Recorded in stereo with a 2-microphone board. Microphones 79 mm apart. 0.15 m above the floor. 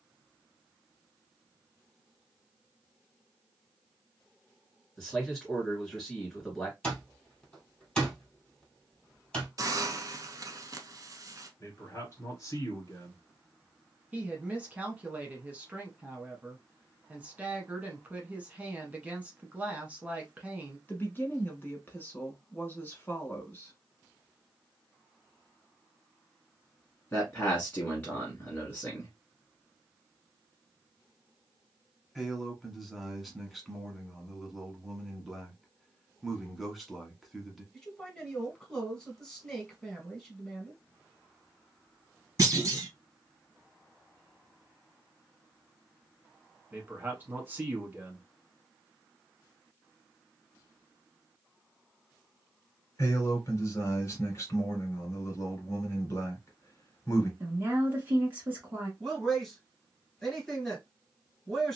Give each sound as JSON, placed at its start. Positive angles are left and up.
{"t": 5.0, "sound": "a man speaking", "side_deg": 5, "distance_m": 2.5}
{"t": 6.8, "sound": "an alarm clock", "side_deg": 10, "distance_m": 1.8}
{"t": 9.6, "sound": "a hiss", "side_deg": -45, "distance_m": 0.6}
{"t": 11.6, "sound": "a man speaking", "side_deg": 35, "distance_m": 1.6}
{"t": 14.1, "sound": "a woman speaking", "side_deg": -20, "distance_m": 1.1}
{"t": 20.9, "sound": "a woman speaking", "side_deg": 25, "distance_m": 1.2}
{"t": 27.1, "sound": "a man speaking", "side_deg": 20, "distance_m": 1.3}
{"t": 32.1, "sound": "a man speaking", "side_deg": 0, "distance_m": 1.0}
{"t": 37.7, "sound": "a man speaking", "side_deg": 5, "distance_m": 2.0}
{"t": 42.4, "sound": "a clunk", "side_deg": -45, "distance_m": 2.0}
{"t": 46.7, "sound": "a man speaking", "side_deg": -25, "distance_m": 1.2}
{"t": 53.0, "sound": "a man speaking", "side_deg": 35, "distance_m": 1.7}
{"t": 57.4, "sound": "a woman speaking", "side_deg": -25, "distance_m": 1.5}
{"t": 59.0, "sound": "a man speaking", "side_deg": 0, "distance_m": 2.5}